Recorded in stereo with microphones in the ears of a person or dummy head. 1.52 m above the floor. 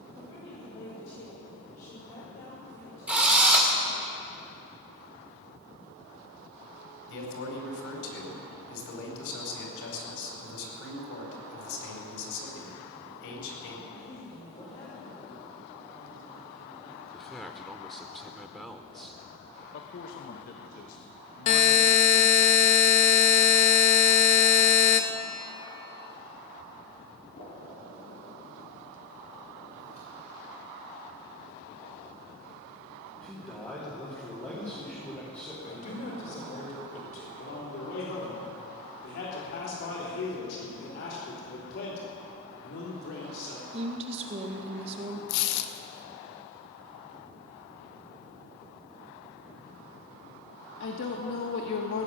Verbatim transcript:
The authority referred to is the late Associate Justice of the Supreme Court of the State of Mississippi, H. A. In fact, it almost upset my balance. Of course, I'm on hypnotism. She died and left her legacy. She would have to sit there. On their way home, they had to pass by a halo tree that Ashford had planted. And then Grant said, "I'm just one in this one." I don't know what your Lord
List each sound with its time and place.
0.1 s a woman speaking: 30° left (ahead or behind), 3 m; by 4.1 s 55° left (ahead or behind), 7 m
3.1 s a drill: 10° right (ahead or behind), 1.9 m
7.1 s a man speaking: 80° left, 4.5 m
13.9 s a woman speaking: 25° left (ahead or behind), 3 m
17.1 s a man speaking: centre (ahead or behind), 0.7 m
19.7 s a man speaking: 50° left (ahead or behind), 1.0 m
21.5 s a buzzer: 45° left (ahead or behind), 0.9 m
27.4 s a gunshot: 40° left (ahead or behind), 7 m
33.2 s a man speaking: 10° left (ahead or behind), 3.5 m
35.6 s a man speaking: 45° left (ahead or behind), 4.5 m
37.3 s a man speaking: 65° left (ahead or behind), 3.5 m
43.7 s a woman speaking: 40° right (ahead or behind), 2.0 m
45.3 s tearing paper: 70° left (ahead or behind), 1.1 m
50.8 s a woman speaking: 70° left (ahead or behind), 1.5 m